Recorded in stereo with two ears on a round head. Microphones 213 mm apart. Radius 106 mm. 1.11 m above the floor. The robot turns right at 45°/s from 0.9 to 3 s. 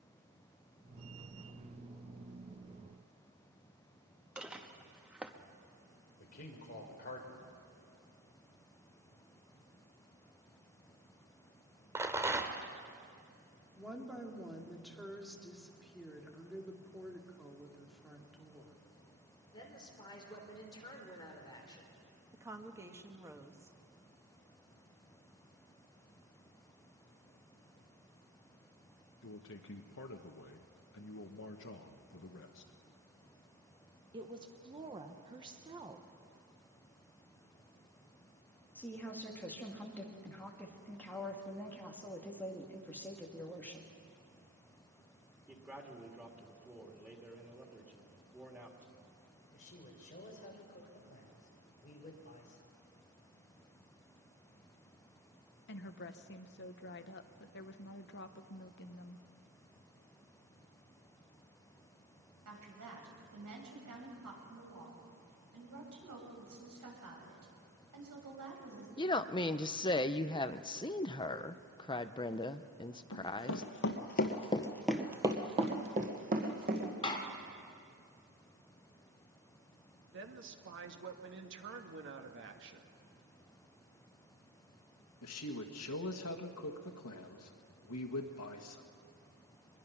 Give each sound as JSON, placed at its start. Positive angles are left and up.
{"t": 4.4, "sound": "dishes clattering", "side_deg": -5, "distance_m": 0.9}
{"t": 6.2, "sound": "a man speaking", "side_deg": 40, "distance_m": 3.5}
{"t": 11.9, "sound": "a rattle", "side_deg": -10, "distance_m": 1.3}
{"t": 13.8, "sound": "a woman speaking", "side_deg": 0, "distance_m": 2.5}
{"t": 19.5, "sound": "a woman speaking", "side_deg": 20, "distance_m": 3.5}
{"t": 22.3, "sound": "a woman speaking", "side_deg": -10, "distance_m": 1.2}
{"t": 29.2, "sound": "a man speaking", "side_deg": 55, "distance_m": 1.0}
{"t": 34.1, "sound": "a woman speaking", "side_deg": -20, "distance_m": 1.0}
{"t": 38.8, "sound": "a woman speaking", "side_deg": 5, "distance_m": 2.0}
{"t": 45.5, "sound": "a man speaking", "side_deg": -5, "distance_m": 2.5}
{"t": 49.5, "sound": "a man speaking", "side_deg": 35, "distance_m": 4.0}
{"t": 55.7, "sound": "a woman speaking", "side_deg": 50, "distance_m": 1.0}
{"t": 62.5, "sound": "a woman speaking", "side_deg": -80, "distance_m": 6.0}
{"t": 69.0, "sound": "a woman speaking", "side_deg": 20, "distance_m": 0.6}
{"t": 73.1, "sound": "running footsteps", "side_deg": 65, "distance_m": 2.5}
{"t": 77.0, "sound": "a door slam", "side_deg": 20, "distance_m": 2.0}
{"t": 80.1, "sound": "a woman speaking", "side_deg": -55, "distance_m": 1.5}
{"t": 85.2, "sound": "a man speaking", "side_deg": 70, "distance_m": 1.7}